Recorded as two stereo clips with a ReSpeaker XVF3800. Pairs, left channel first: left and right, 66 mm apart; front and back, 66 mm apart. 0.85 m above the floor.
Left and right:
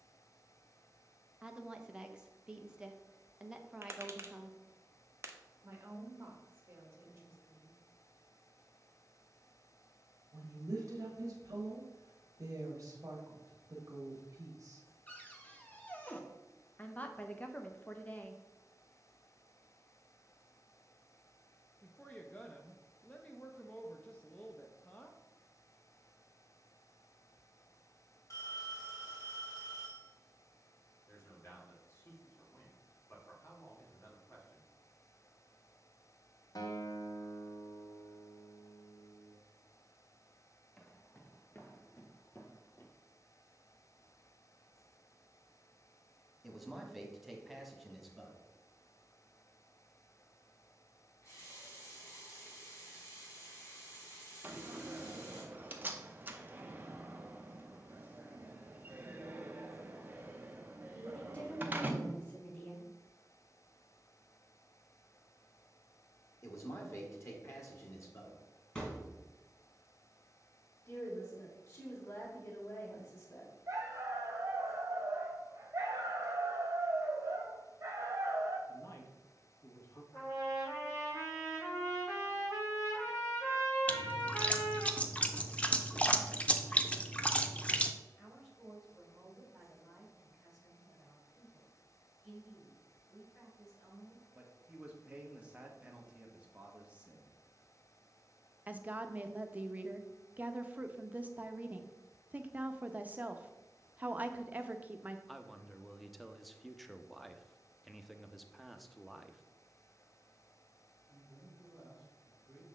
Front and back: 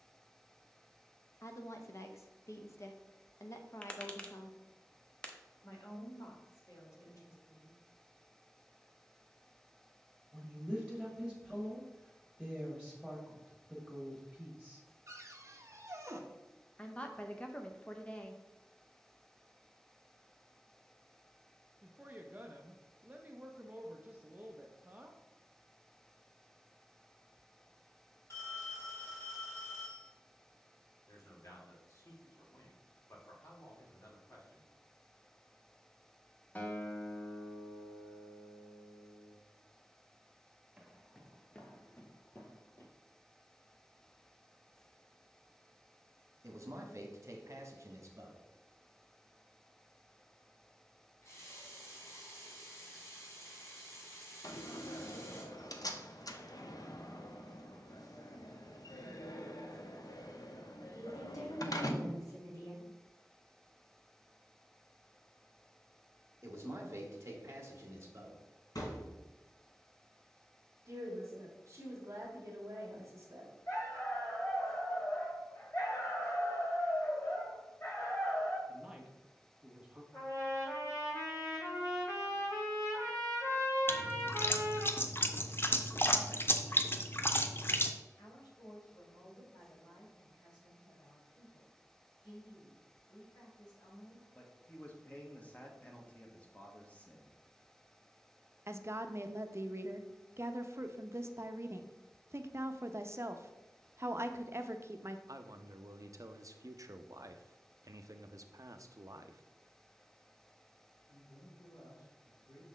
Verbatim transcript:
Add the whites of eggs, beaten stiff, and let fry a golden colour. My own thoughts fail to interest me. When he lifted up his pillow, there sparkled the gold piece. I'm bought by the government for today. Before you gut him, let me work him over just a little bit, huh? There's no doubt that suits are winning, but for how long is another question. It was my fate to take passage in this boat. It was my fate to take passage in this boat. Dear Elizabeth, she was glad to get away, I suspect. Tonight, it was her... Our sports were molded by the life and customs of our people. Indeed, we practiced only... But he was paying the sad penalty of his father's sin. As God may let thee, reader, gather fruit from this thy reading. Think now for thyself, how I could ever keep my... I wonder, will he tell his future wife anything of his past life? I'm going to ask a great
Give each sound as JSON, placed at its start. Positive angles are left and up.
{"t": 1.4, "sound": "a woman speaking", "azimuth_deg": -15, "distance_m": 0.8}
{"t": 3.8, "sound": "tapping", "azimuth_deg": -65, "distance_m": 0.7}
{"t": 5.6, "sound": "a woman speaking", "azimuth_deg": -35, "distance_m": 1.7}
{"t": 10.3, "sound": "a woman speaking", "azimuth_deg": -85, "distance_m": 1.4}
{"t": 15.1, "sound": "a cupboard door", "azimuth_deg": 150, "distance_m": 0.8}
{"t": 16.8, "sound": "a woman speaking", "azimuth_deg": 50, "distance_m": 0.5}
{"t": 21.8, "sound": "a woman speaking", "azimuth_deg": 140, "distance_m": 0.5}
{"t": 28.3, "sound": "a phone ringing", "azimuth_deg": 50, "distance_m": 1.9}
{"t": 31.1, "sound": "a man speaking", "azimuth_deg": 40, "distance_m": 1.8}
{"t": 36.5, "sound": "a guitar", "azimuth_deg": 65, "distance_m": 0.8}
{"t": 40.8, "sound": "footsteps", "azimuth_deg": 135, "distance_m": 0.8}
{"t": 46.4, "sound": "a man speaking", "azimuth_deg": 180, "distance_m": 1.2}
{"t": 51.2, "sound": "a running tap", "azimuth_deg": 45, "distance_m": 2.0}
{"t": 54.4, "sound": "a door slam", "azimuth_deg": -25, "distance_m": 0.7}
{"t": 60.9, "sound": "a woman speaking", "azimuth_deg": 25, "distance_m": 2.5}
{"t": 66.4, "sound": "a man speaking", "azimuth_deg": 130, "distance_m": 1.5}
{"t": 68.8, "sound": "a thud", "azimuth_deg": 15, "distance_m": 2.0}
{"t": 70.9, "sound": "a woman speaking", "azimuth_deg": 135, "distance_m": 1.6}
{"t": 73.7, "sound": "a dog barking", "azimuth_deg": -45, "distance_m": 1.7}
{"t": 78.7, "sound": "a man speaking", "azimuth_deg": 105, "distance_m": 1.0}
{"t": 80.1, "sound": "a trumpet", "azimuth_deg": 45, "distance_m": 2.5}
{"t": 83.9, "sound": "a splash", "azimuth_deg": 30, "distance_m": 0.5}
{"t": 88.2, "sound": "a woman speaking", "azimuth_deg": 0, "distance_m": 3.0}
{"t": 94.3, "sound": "a man speaking", "azimuth_deg": -40, "distance_m": 1.0}
{"t": 98.7, "sound": "a woman speaking", "azimuth_deg": -145, "distance_m": 0.5}
{"t": 105.3, "sound": "a man speaking", "azimuth_deg": 180, "distance_m": 0.5}
{"t": 111.1, "sound": "a man speaking", "azimuth_deg": -5, "distance_m": 3.0}